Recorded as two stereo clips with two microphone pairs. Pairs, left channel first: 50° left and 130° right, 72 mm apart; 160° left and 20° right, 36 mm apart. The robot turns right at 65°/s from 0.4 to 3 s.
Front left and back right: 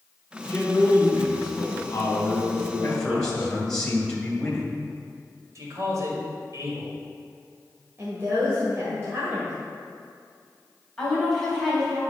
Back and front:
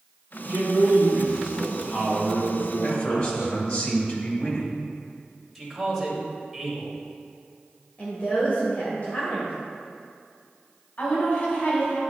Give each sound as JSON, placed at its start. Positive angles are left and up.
{"t": 0.5, "sound": "a man speaking", "azimuth_deg": -10, "distance_m": 2.5}
{"t": 2.8, "sound": "a man speaking", "azimuth_deg": 115, "distance_m": 2.0}
{"t": 5.5, "sound": "a man speaking", "azimuth_deg": -110, "distance_m": 1.9}
{"t": 8.0, "sound": "a woman speaking", "azimuth_deg": -170, "distance_m": 1.9}
{"t": 11.0, "sound": "a woman speaking", "azimuth_deg": 135, "distance_m": 2.5}